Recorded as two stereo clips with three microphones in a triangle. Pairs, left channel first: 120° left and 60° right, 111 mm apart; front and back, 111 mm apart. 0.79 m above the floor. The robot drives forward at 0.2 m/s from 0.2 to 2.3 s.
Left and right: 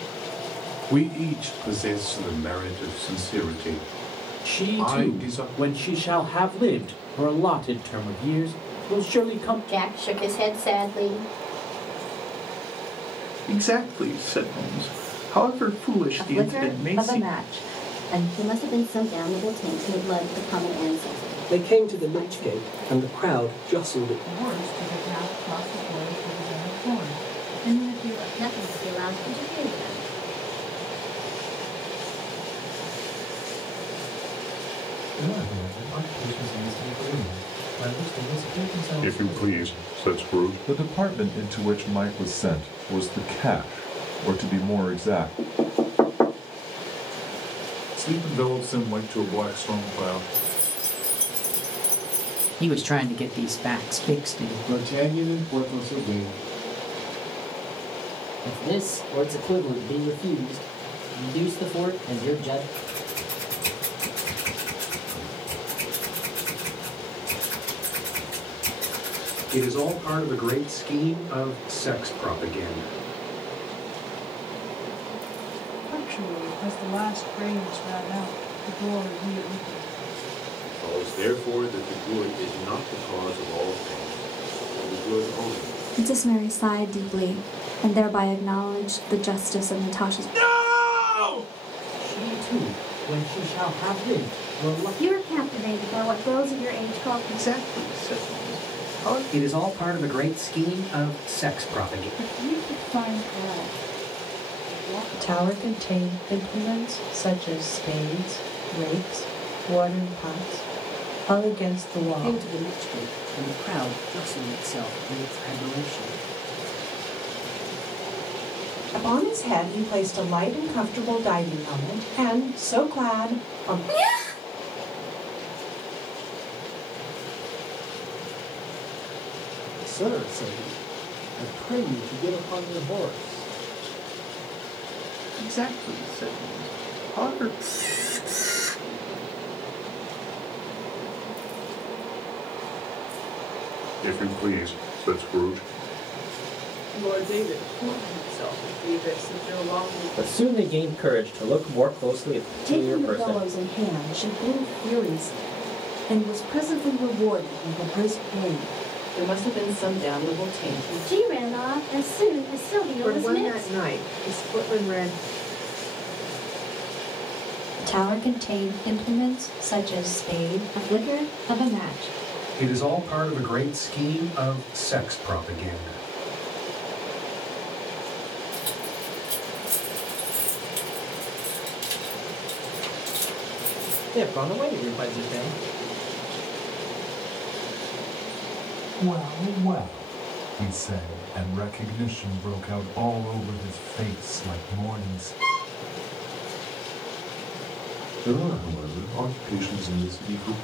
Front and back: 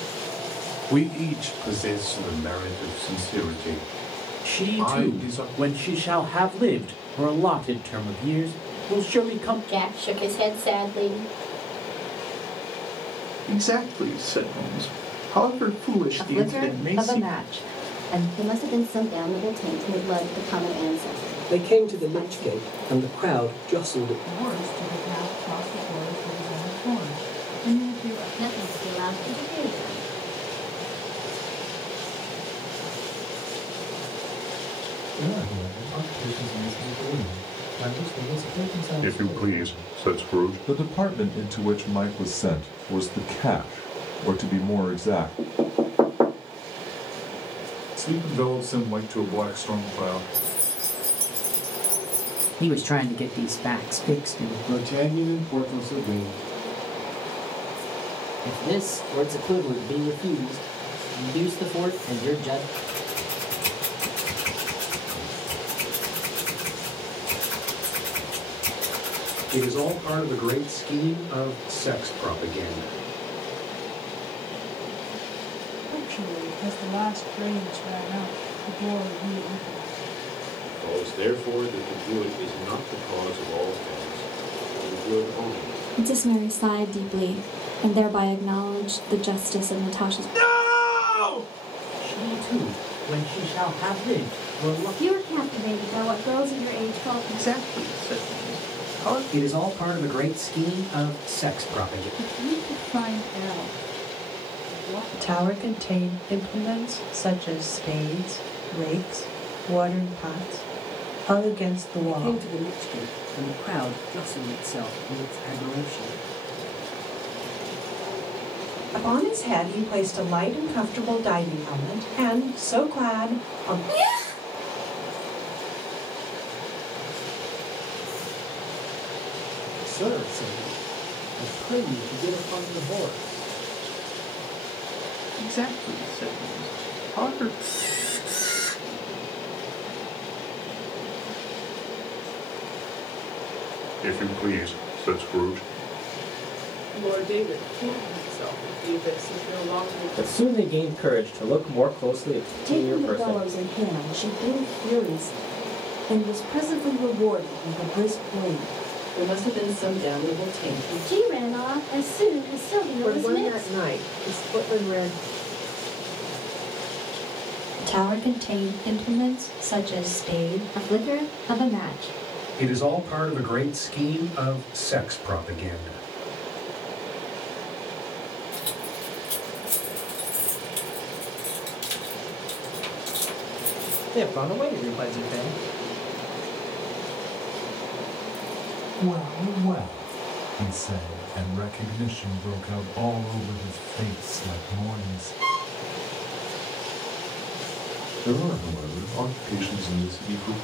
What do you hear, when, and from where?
0.9 s a man speaking: 85° right, 0.9 m; by 5.5 s 135° right, 0.9 m
4.5 s a man speaking: 125° left, 0.8 m
9.7 s a woman speaking: 175° left, 1.3 m
13.5 s a man speaking: 130° right, 0.9 m
16.2 s a woman speaking: 125° right, 1.6 m
18.4 s a woman speaking: 140° left, 0.5 m
21.5 s a man speaking: straight behind, 1.6 m
24.3 s a woman speaking: 30° right, 0.8 m
28.4 s a woman speaking: 130° right, 1.8 m
35.2 s a man speaking: 125° right, 1.9 m
39.0 s a man speaking: 140° left, 0.7 m
40.7 s a man speaking: 10° right, 0.5 m
45.4 s knocking: 170° left, 0.9 m
48.0 s a man speaking: 170° left, 0.8 m
50.3 s keys jangling: 160° right, 1.7 m
52.6 s a man speaking: 25° left, 0.5 m
54.7 s a man speaking: 50° right, 1.0 m
58.5 s a man speaking: 95° left, 0.6 m
62.7 s scissors: 115° right, 2 m
69.5 s a man speaking: 165° right, 1.2 m
75.9 s a woman speaking: 165° right, 1.9 m
80.7 s a man speaking: 175° right, 0.9 m
86.0 s a woman speaking: straight behind, 0.6 m
90.3 s a scream: 40° right, 0.7 m
92.0 s a man speaking: 115° right, 2.0 m
95.0 s a woman speaking: 135° right, 1.3 m
97.3 s a man speaking: 110° left, 0.6 m
99.3 s a man speaking: 135° right, 2.0 m
102.2 s a woman speaking: 95° left, 0.9 m
105.1 s a woman speaking: 130° left, 1.0 m
112.0 s a man speaking: 25° left, 0.7 m
118.9 s a woman speaking: 115° right, 1.8 m
123.9 s a gasp: 165° right, 1.2 m
129.9 s a man speaking: straight behind, 1.4 m
135.4 s a man speaking: 65° left, 0.5 m
137.6 s a camera shutter: 20° right, 0.6 m
144.0 s a man speaking: 105° right, 1.2 m
146.9 s a woman speaking: 170° left, 1.3 m
150.2 s a man speaking: 55° right, 0.6 m
152.7 s a woman speaking: 135° right, 1.2 m
159.2 s a woman speaking: 165° right, 1.6 m
161.1 s a woman speaking: 135° right, 1.8 m
163.0 s a woman speaking: 150° right, 1.5 m
167.8 s a woman speaking: 165° left, 1.1 m
170.8 s a woman speaking: 50° right, 1.1 m
172.6 s a man speaking: 120° right, 2.0 m
178.5 s keys jangling: 115° right, 1.9 m
184.1 s a man speaking: 90° right, 0.7 m
189.0 s a man speaking: 120° right, 2 m
195.4 s a violin: 165° right, 0.9 m
198.2 s a man speaking: 105° right, 1.1 m